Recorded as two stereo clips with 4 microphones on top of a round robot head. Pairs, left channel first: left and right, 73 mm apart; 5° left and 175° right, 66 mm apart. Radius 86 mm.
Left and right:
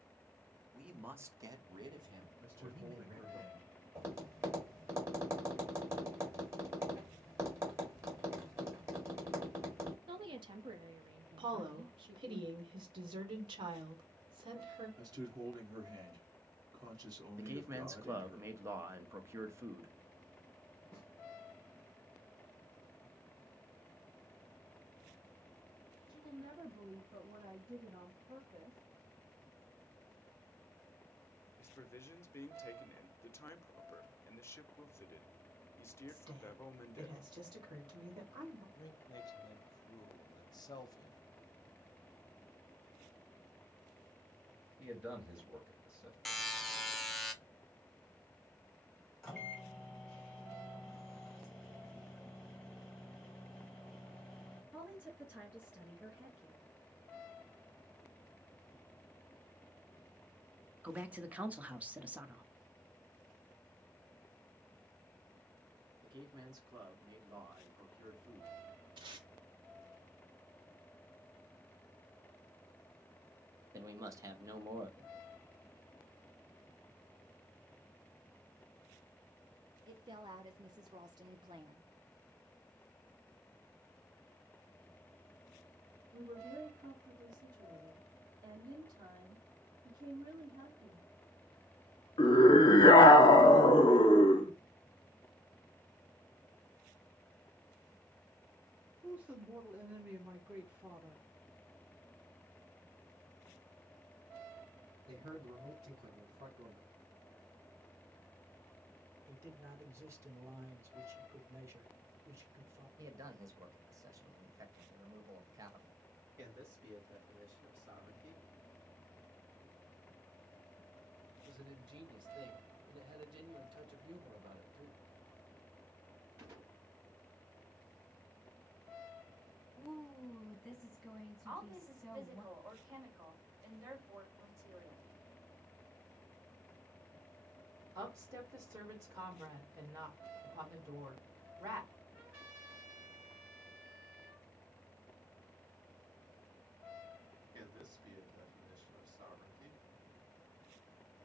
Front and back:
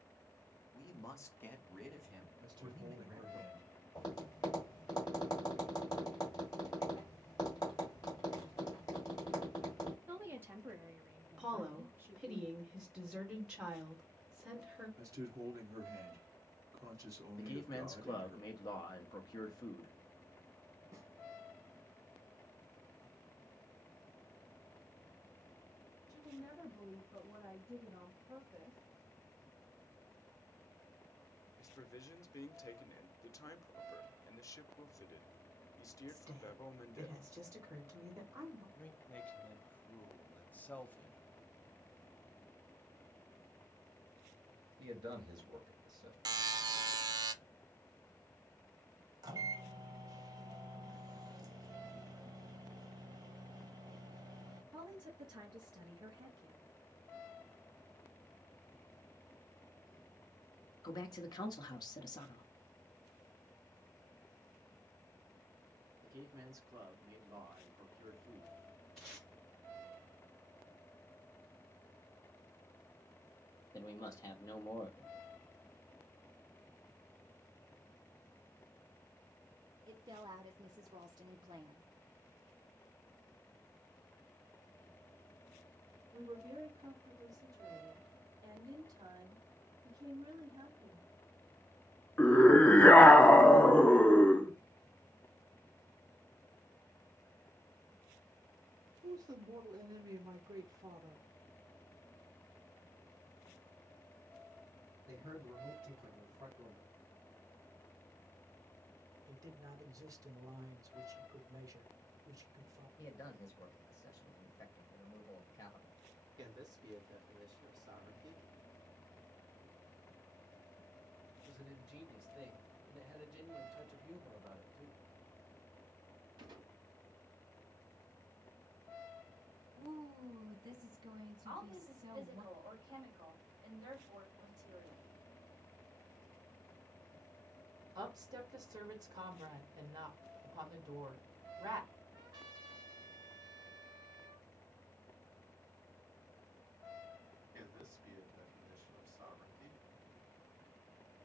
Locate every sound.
0.7 s a man speaking: 5° right, 1.1 m; by 3.4 s 120° right, 2.5 m
2.4 s a man speaking: 155° right, 1.2 m
4.0 s tapping: 45° right, 1.4 m
10.1 s a woman speaking: 110° right, 0.7 m
11.4 s a woman speaking: 95° right, 1.1 m
15.0 s a man speaking: 130° right, 1.5 m
17.4 s a man speaking: 35° right, 0.7 m
20.9 s a snare drum: 165° left, 1.1 m
26.1 s a woman speaking: 90° right, 1.3 m
31.6 s a man speaking: 40° left, 0.8 m
36.1 s a woman speaking: 120° right, 1.7 m
38.8 s a man speaking: 70° left, 0.8 m
44.8 s a man speaking: 160° right, 2.5 m
46.2 s a buzzer: straight behind, 0.5 m
49.2 s a microwave: 175° left, 0.8 m
54.7 s a woman speaking: 165° right, 1.8 m
60.8 s a man speaking: 20° right, 0.8 m
66.0 s a man speaking: 125° right, 1.4 m
69.0 s tape being pulled: 85° right, 0.9 m
73.7 s a man speaking: 45° right, 0.7 m
79.9 s a woman speaking: 135° right, 0.5 m
86.1 s a woman speaking: 130° right, 1.4 m
92.2 s a scream: 75° left, 0.8 m
99.0 s a woman speaking: 155° right, 0.7 m
105.1 s a man speaking: 110° right, 1.8 m
109.3 s a man speaking: 140° right, 1.2 m
113.0 s a man speaking: 45° right, 1.1 m
116.4 s a man speaking: 150° right, 1.9 m
121.4 s a man speaking: 95° right, 1.3 m
126.4 s a gunshot: 155° right, 1.8 m
129.8 s a woman speaking: straight behind, 1.0 m
131.4 s a woman speaking: 145° right, 2 m
137.9 s a woman speaking: 140° right, 1.6 m
142.1 s a trumpet: 155° right, 1.8 m
147.5 s a man speaking: 120° right, 2 m